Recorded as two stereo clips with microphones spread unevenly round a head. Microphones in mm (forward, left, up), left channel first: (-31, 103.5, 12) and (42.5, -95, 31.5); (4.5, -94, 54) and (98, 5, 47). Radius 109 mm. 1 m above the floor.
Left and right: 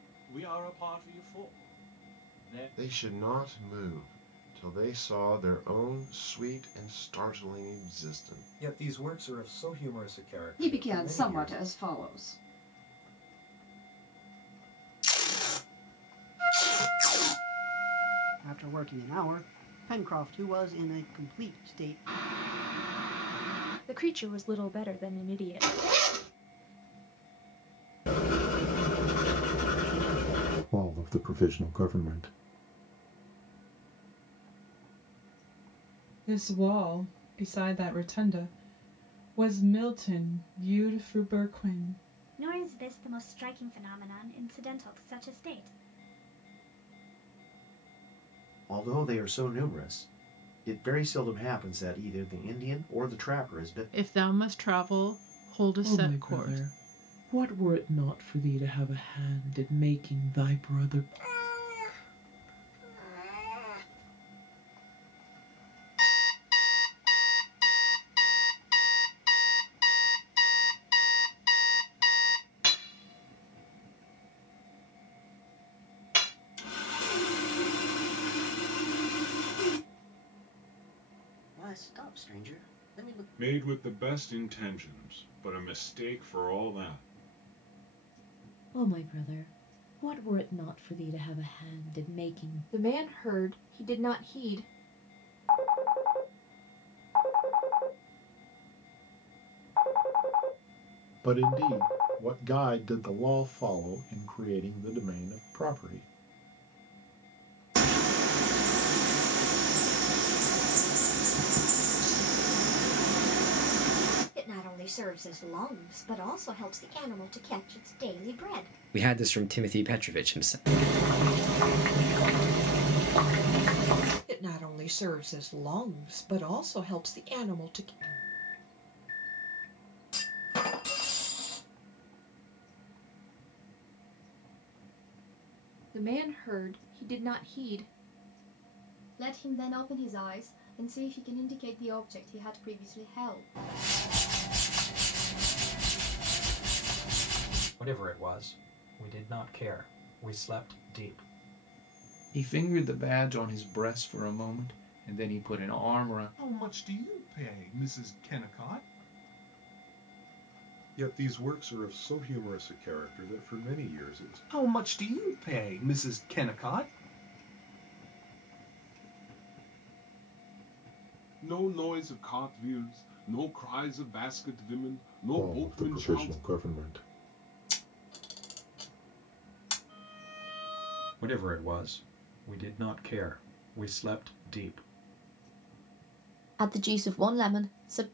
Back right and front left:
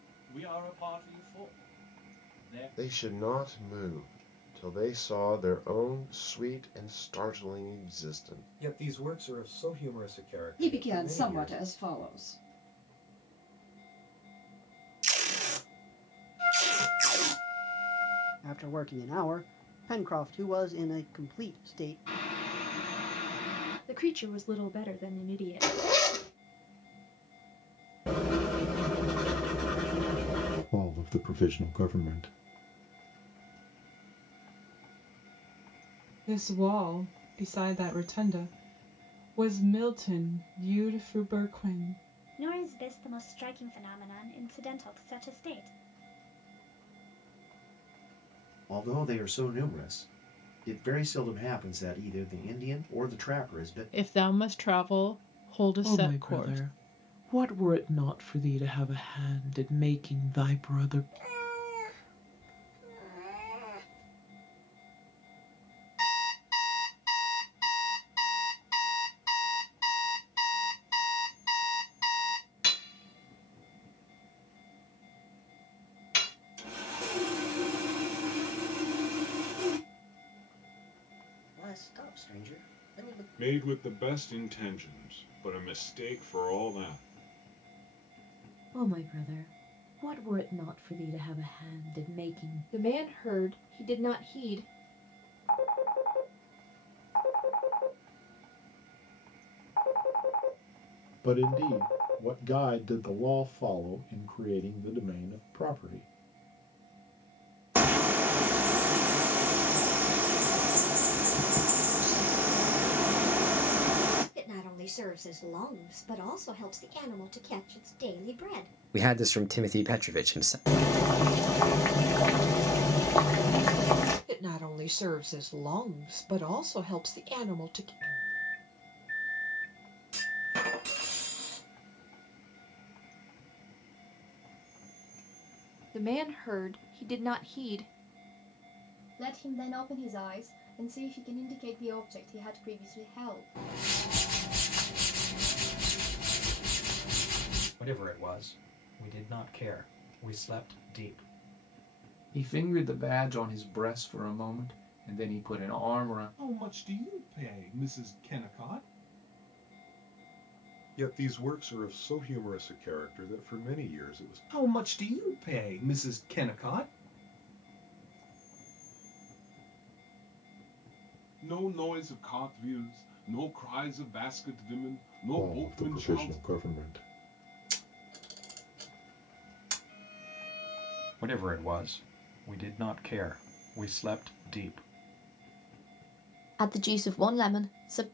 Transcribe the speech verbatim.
We are a party of four. They should not move till they saw their own sweet and startling existence. Yet these works are of so humorous a character. He began somewhat years. as follows. After working an hour, Pencroft, who was in a complete state... The creature was little better than an idiot. Fall of the Provisional Government. This wall, beside that rotunda, was Milton viewed through Berquin. Nor is this the most striking phenomenon incidental to such a state. Although they are so numerous, it very seldom happens that either the Indian or the trapper is bitten. If thou must travel, hold a oh set my course. Brother, what were it not for thee to have a hand in making thy brother... Stop, stranger. Let me look. Made with the best intentions, but a mistake for all that. Oh, my brother, what were it not for thee to have a hand in making... The man heard, he did not heed. But indeed, what guide did the law follow in creating the domain of property? Serves as lungs, but also helps the animal to catch its daily bread. We had this from Timothy Petrovich himself. It not only serves as lungs, but also helps the animal to... The man heard, he did not heed. Let him then open his eyes and see if he can indicate the object he had previously held. Whatever it was, we did not care. We slept deep. He fingered the badge on his breast for a moment, and then he put an arm around... How much do you pay, Missus Kennicott? Yet these works are of so humorous a character that for many years it was... How much do you pay, Missus Kennicott? No noise of cart wheels, no cries of basket women, no boatman shouts... Professional government. Whatever it was, we did not care. We slept deep. Add the juice of one lemon, sub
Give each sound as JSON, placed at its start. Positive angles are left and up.
{"t": 0.3, "sound": "a man speaking", "azimuth_deg": 180, "distance_m": 1.7}
{"t": 2.8, "sound": "a man speaking", "azimuth_deg": -65, "distance_m": 0.9}
{"t": 8.6, "sound": "a man speaking", "azimuth_deg": -170, "distance_m": 1.7}
{"t": 10.6, "sound": "a woman speaking", "azimuth_deg": -165, "distance_m": 2.0}
{"t": 15.0, "sound": "tape being pulled", "azimuth_deg": 45, "distance_m": 0.7}
{"t": 16.4, "sound": "a trumpet", "azimuth_deg": -100, "distance_m": 1.9}
{"t": 18.4, "sound": "a man speaking", "azimuth_deg": -65, "distance_m": 0.7}
{"t": 22.1, "sound": "boiling", "azimuth_deg": -95, "distance_m": 1.8}
{"t": 23.9, "sound": "a woman speaking", "azimuth_deg": -165, "distance_m": 0.7}
{"t": 25.6, "sound": "a zipper", "azimuth_deg": -70, "distance_m": 0.8}
{"t": 28.1, "sound": "writing", "azimuth_deg": 150, "distance_m": 0.8}
{"t": 30.7, "sound": "a man speaking", "azimuth_deg": -150, "distance_m": 0.6}
{"t": 36.3, "sound": "a woman speaking", "azimuth_deg": 0, "distance_m": 1.1}
{"t": 42.4, "sound": "a woman speaking", "azimuth_deg": -115, "distance_m": 1.2}
{"t": 48.7, "sound": "a man speaking", "azimuth_deg": -170, "distance_m": 1.4}
{"t": 53.9, "sound": "a woman speaking", "azimuth_deg": -95, "distance_m": 0.5}
{"t": 55.8, "sound": "a woman speaking", "azimuth_deg": -40, "distance_m": 0.9}
{"t": 61.1, "sound": "a cat meowing", "azimuth_deg": 80, "distance_m": 1.0}
{"t": 66.0, "sound": "an alarm clock", "azimuth_deg": 150, "distance_m": 0.9}
{"t": 72.6, "sound": "hammering", "azimuth_deg": -150, "distance_m": 1.4}
{"t": 76.6, "sound": "sawing", "azimuth_deg": 115, "distance_m": 1.3}
{"t": 81.6, "sound": "a man speaking", "azimuth_deg": -160, "distance_m": 2.5}
{"t": 83.4, "sound": "a man speaking", "azimuth_deg": -110, "distance_m": 1.6}
{"t": 88.7, "sound": "a woman speaking", "azimuth_deg": 105, "distance_m": 0.9}
{"t": 92.7, "sound": "a woman speaking", "azimuth_deg": -175, "distance_m": 1.4}
{"t": 95.5, "sound": "a phone ringing", "azimuth_deg": -165, "distance_m": 1.6}
{"t": 101.2, "sound": "a man speaking", "azimuth_deg": -160, "distance_m": 1.2}
{"t": 107.8, "sound": "a bird", "azimuth_deg": -30, "distance_m": 0.8}
{"t": 114.3, "sound": "a woman speaking", "azimuth_deg": -170, "distance_m": 1.7}
{"t": 118.9, "sound": "a man speaking", "azimuth_deg": -20, "distance_m": 0.5}
{"t": 120.7, "sound": "boiling", "azimuth_deg": -70, "distance_m": 0.9}
{"t": 124.3, "sound": "a woman speaking", "azimuth_deg": -5, "distance_m": 1.1}
{"t": 128.0, "sound": "a microwave", "azimuth_deg": 150, "distance_m": 0.5}
{"t": 130.1, "sound": "a clunk", "azimuth_deg": 45, "distance_m": 1.0}
{"t": 135.9, "sound": "a woman speaking", "azimuth_deg": -40, "distance_m": 0.9}
{"t": 139.2, "sound": "a woman speaking", "azimuth_deg": 150, "distance_m": 0.9}
{"t": 143.6, "sound": "a whoosh", "azimuth_deg": -125, "distance_m": 2.5}
{"t": 147.8, "sound": "a man speaking", "azimuth_deg": -145, "distance_m": 2.5}
{"t": 152.3, "sound": "a man speaking", "azimuth_deg": 160, "distance_m": 1.0}
{"t": 156.4, "sound": "a man speaking", "azimuth_deg": 85, "distance_m": 1.1}
{"t": 161.0, "sound": "a man speaking", "azimuth_deg": -120, "distance_m": 0.9}
{"t": 164.5, "sound": "a man speaking", "azimuth_deg": -165, "distance_m": 1.3}
{"t": 171.4, "sound": "a man speaking", "azimuth_deg": 180, "distance_m": 1.6}
{"t": 175.4, "sound": "a man speaking", "azimuth_deg": -135, "distance_m": 2.0}
{"t": 177.7, "sound": "a camera shutter", "azimuth_deg": 45, "distance_m": 0.9}
{"t": 179.9, "sound": "a violin", "azimuth_deg": -155, "distance_m": 2.5}
{"t": 181.2, "sound": "a man speaking", "azimuth_deg": -35, "distance_m": 1.0}
{"t": 186.6, "sound": "a woman speaking", "azimuth_deg": -130, "distance_m": 0.5}